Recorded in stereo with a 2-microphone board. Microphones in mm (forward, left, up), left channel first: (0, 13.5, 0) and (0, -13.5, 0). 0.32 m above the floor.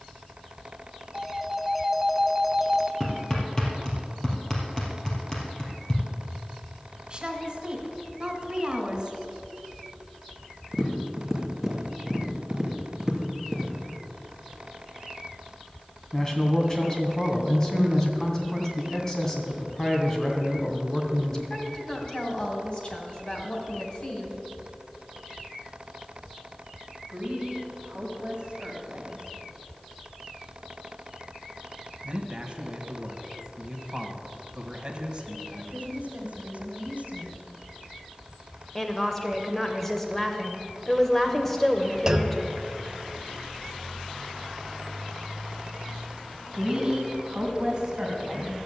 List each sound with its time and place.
1.1 s a phone ringing: 10° right (ahead or behind), 0.8 m
3.0 s hammering: 25° left (ahead or behind), 3 m
7.1 s a woman speaking: 30° right (ahead or behind), 1.8 m
10.7 s tapping: 5° right (ahead or behind), 3 m
16.1 s a man speaking: 25° left (ahead or behind), 2.5 m
21.5 s a woman speaking: 40° left (ahead or behind), 2.5 m
27.1 s a woman speaking: 35° right (ahead or behind), 2.5 m
32.0 s a man speaking: 25° right (ahead or behind), 1.9 m
35.5 s a woman speaking: 55° right (ahead or behind), 1.7 m
38.8 s a woman speaking: 15° left (ahead or behind), 0.9 m
42.1 s a clunk: 20° right (ahead or behind), 0.7 m
46.5 s a woman speaking: 20° right (ahead or behind), 3 m